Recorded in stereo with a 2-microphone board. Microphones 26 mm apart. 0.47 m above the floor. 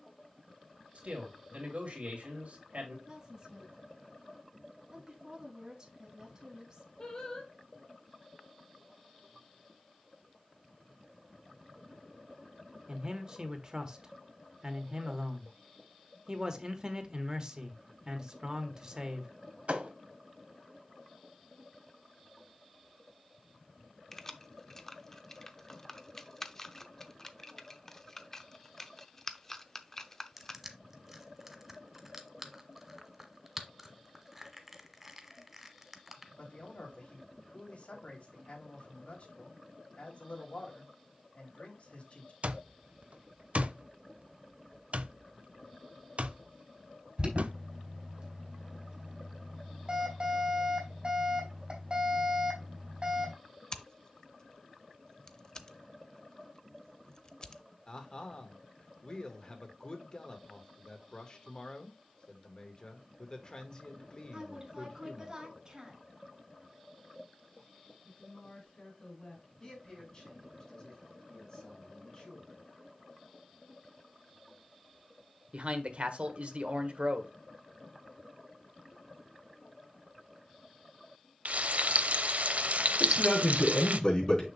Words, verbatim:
Still, the negotiations hadn't. Nelson spoke, and before the words had left her lips, in him she would trust, and in him alone. He was infinite in mercy and strong to save. But the owner of the heap coolly separates the animal from the vegetable, adds a little water, and drinks his chicha. Aha! We'll have a good gallop after that brush tomorrow, said the Major, with a transient gleam I would if I could, but I can't. Mister Morris sounds so wet. He appeared changed, as if he had suddenly matured. Behind the castle is the orange grove. It's nothing to anybody, but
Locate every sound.
0.9 s a man speaking: 60° right (ahead or behind), 2.5 m
3.1 s a woman speaking: 35° right (ahead or behind), 3.5 m
7.0 s singing: 30° left (ahead or behind), 2 m
12.9 s a man speaking: 25° right (ahead or behind), 1.3 m
19.7 s a thud: 65° right (ahead or behind), 1.1 m
24.1 s keys jangling: 20° left (ahead or behind), 0.6 m
30.4 s crushing: 10° right (ahead or behind), 1.2 m
36.4 s a man speaking: 65° left (ahead or behind), 3 m
42.4 s an alarm clock: 60° right (ahead or behind), 0.5 m
47.2 s an alarm: 40° right (ahead or behind), 4 m
53.7 s scissors: 35° left (ahead or behind), 0.7 m
57.9 s a man speaking: 35° left (ahead or behind), 1.4 m
64.3 s a woman speaking: 30° right (ahead or behind), 4.5 m
68.0 s a woman speaking: 45° left (ahead or behind), 5 m
69.6 s a man speaking: 25° left (ahead or behind), 5 m
75.5 s a man speaking: 55° right (ahead or behind), 1.2 m
81.5 s frying: 85° right, 0.6 m
83.0 s a man speaking: 30° left (ahead or behind), 4.5 m